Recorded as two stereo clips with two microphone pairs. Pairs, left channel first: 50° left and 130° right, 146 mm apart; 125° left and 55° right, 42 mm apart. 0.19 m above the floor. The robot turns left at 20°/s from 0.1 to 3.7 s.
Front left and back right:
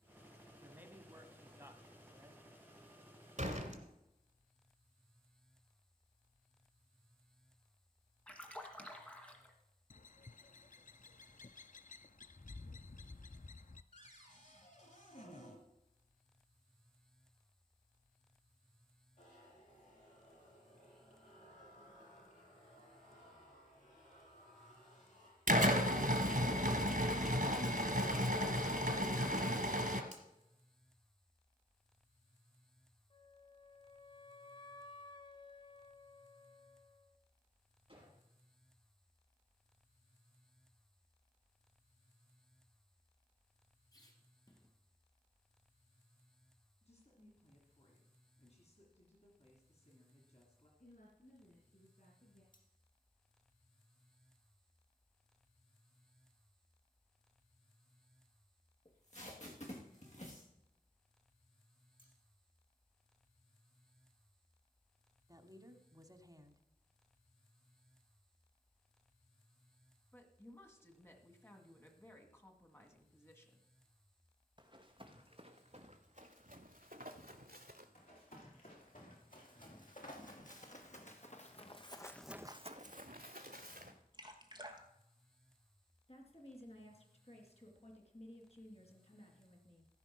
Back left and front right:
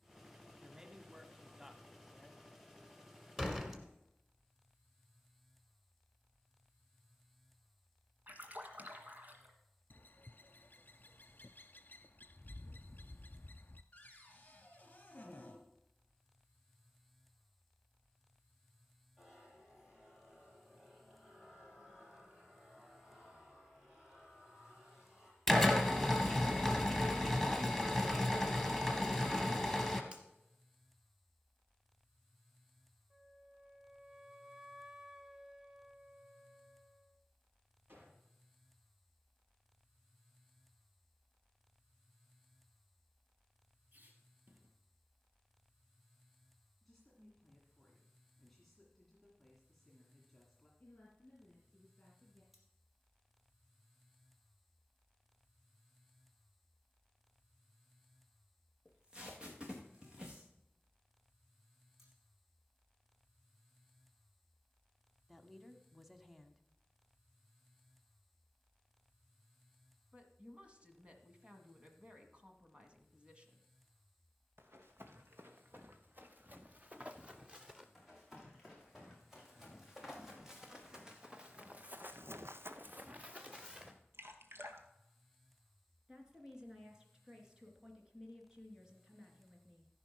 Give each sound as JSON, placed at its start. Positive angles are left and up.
{"t": 0.6, "sound": "a man speaking", "azimuth_deg": -75, "distance_m": 1.0}
{"t": 3.4, "sound": "a door slam", "azimuth_deg": -130, "distance_m": 1.5}
{"t": 8.3, "sound": "a splash", "azimuth_deg": -25, "distance_m": 1.4}
{"t": 9.9, "sound": "a bird", "azimuth_deg": 75, "distance_m": 0.5}
{"t": 13.9, "sound": "a cupboard door", "azimuth_deg": 70, "distance_m": 2.0}
{"t": 19.2, "sound": "a zipper", "azimuth_deg": 25, "distance_m": 6.0}
{"t": 25.5, "sound": "a drill", "azimuth_deg": -145, "distance_m": 1.5}
{"t": 30.1, "sound": "a finger snap", "azimuth_deg": -120, "distance_m": 1.7}
{"t": 33.1, "sound": "a flute", "azimuth_deg": 10, "distance_m": 0.5}
{"t": 37.9, "sound": "a gunshot", "azimuth_deg": -75, "distance_m": 4.5}
{"t": 43.9, "sound": "a squeak", "azimuth_deg": -10, "distance_m": 1.9}
{"t": 46.8, "sound": "a woman speaking", "azimuth_deg": 40, "distance_m": 1.9}
{"t": 50.8, "sound": "a woman speaking", "azimuth_deg": 65, "distance_m": 3.0}
{"t": 52.5, "sound": "cutlery clinking", "azimuth_deg": 30, "distance_m": 3.0}
{"t": 58.9, "sound": "tape being pulled", "azimuth_deg": 15, "distance_m": 3.5}
{"t": 62.0, "sound": "cutlery clinking", "azimuth_deg": 25, "distance_m": 8.5}
{"t": 65.3, "sound": "a woman speaking", "azimuth_deg": -135, "distance_m": 1.0}
{"t": 70.1, "sound": "a woman speaking", "azimuth_deg": -10, "distance_m": 1.7}
{"t": 74.6, "sound": "running footsteps", "azimuth_deg": -70, "distance_m": 1.9}
{"t": 78.0, "sound": "running footsteps", "azimuth_deg": 30, "distance_m": 6.0}
{"t": 84.1, "sound": "dripping", "azimuth_deg": -70, "distance_m": 1.2}
{"t": 86.1, "sound": "a woman speaking", "azimuth_deg": 15, "distance_m": 2.5}